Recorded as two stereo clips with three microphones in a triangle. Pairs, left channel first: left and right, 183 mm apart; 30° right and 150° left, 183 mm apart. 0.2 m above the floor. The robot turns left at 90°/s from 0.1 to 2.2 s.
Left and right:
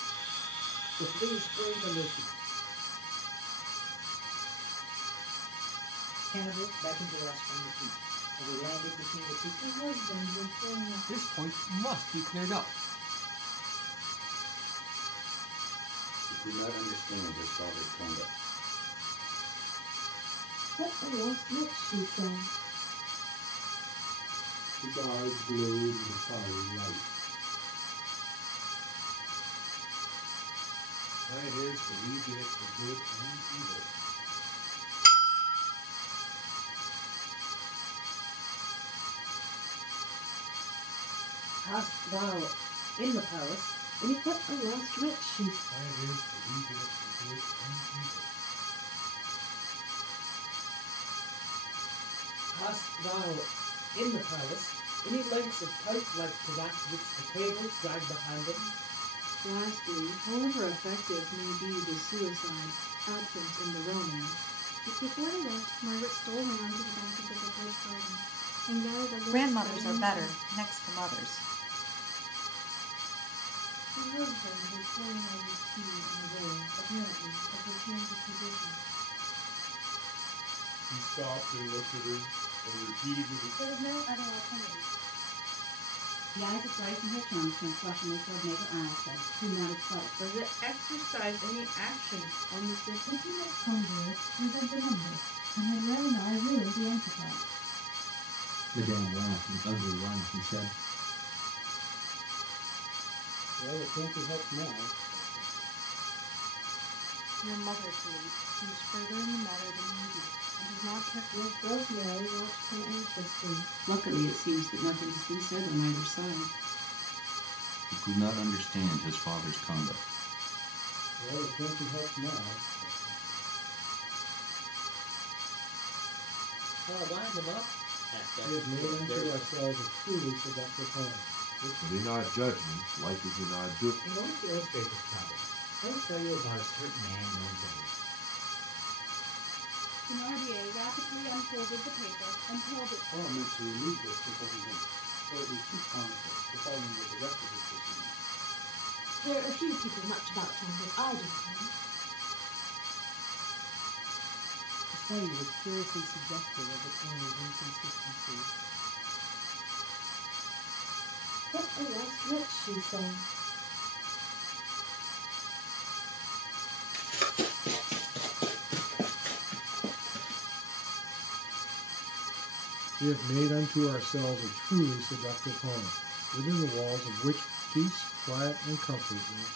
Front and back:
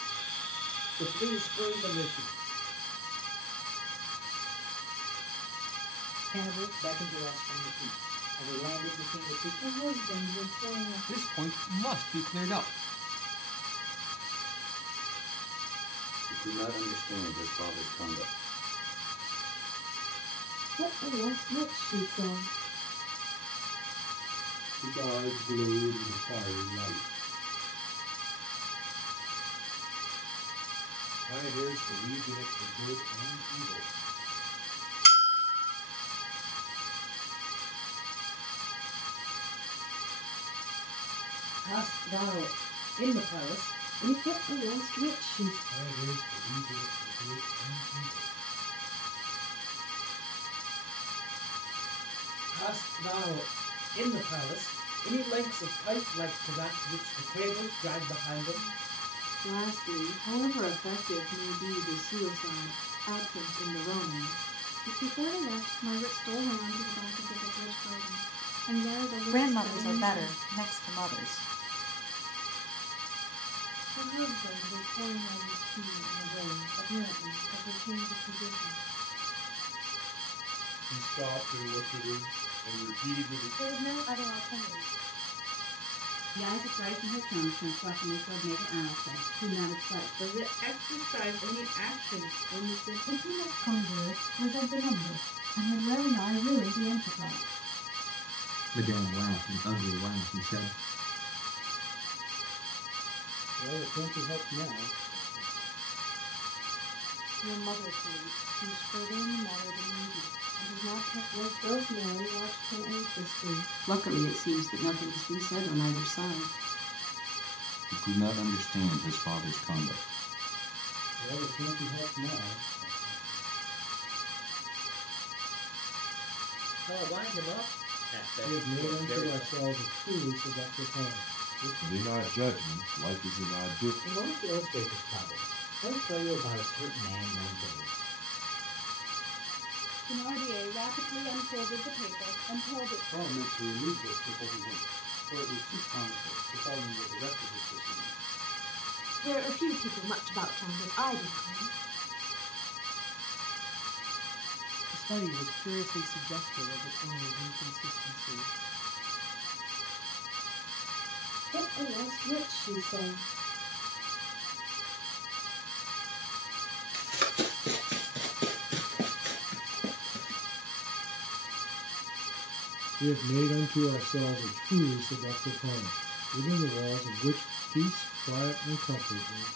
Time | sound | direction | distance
1.0 | a man speaking | 100° right | 4 m
6.3 | a man speaking | 125° left | 4 m
9.6 | a woman speaking | 100° left | 6 m
11.1 | a man speaking | 135° right | 1.2 m
16.3 | a man speaking | 105° left | 6.5 m
20.8 | a woman speaking | 150° left | 6.5 m
24.8 | a man speaking | 130° left | 3 m
31.3 | a man speaking | 115° left | 5 m
35.0 | a bell | 50° right | 1.0 m
41.6 | a man speaking | 175° right | 3.5 m
44.2 | a woman speaking | 175° left | 2 m
45.7 | a man speaking | 165° right | 4 m
52.5 | a man speaking | 145° left | 4.5 m
59.4 | a woman speaking | 80° right | 1.8 m
65.0 | a woman speaking | 150° right | 2.5 m
69.3 | a woman speaking | 5° left | 1.1 m
74.0 | a woman speaking | 120° left | 7.5 m
80.9 | a man speaking | 165° left | 4.5 m
83.6 | a woman speaking | 135° left | 9 m
86.3 | a woman speaking | 140° left | 2.0 m
90.2 | a woman speaking | 175° left | 3.5 m
93.1 | a woman speaking | 125° left | 8.5 m
98.7 | a man speaking | 130° right | 2.5 m
103.6 | a man speaking | 140° left | 7 m
107.4 | a woman speaking | 25° right | 1.0 m
111.3 | a woman speaking | 135° left | 5.5 m
113.9 | a woman speaking | 90° right | 1.7 m
117.9 | a man speaking | 170° right | 1.3 m
121.2 | a man speaking | 160° left | 5 m
126.9 | a man speaking | 145° left | 3 m
128.4 | a man speaking | 150° left | 3 m
131.8 | a man speaking | 155° left | 1.7 m
134.0 | a man speaking | 95° left | 4 m
140.1 | a woman speaking | 75° left | 4.5 m
143.1 | a man speaking | 135° left | 6.5 m
149.2 | a woman speaking | 55° left | 1.6 m
154.9 | a man speaking | 115° right | 1.3 m
161.5 | a woman speaking | 160° right | 4 m
166.9 | running footsteps | 120° left | 3.5 m
173.0 | a man speaking | 175° right | 1.7 m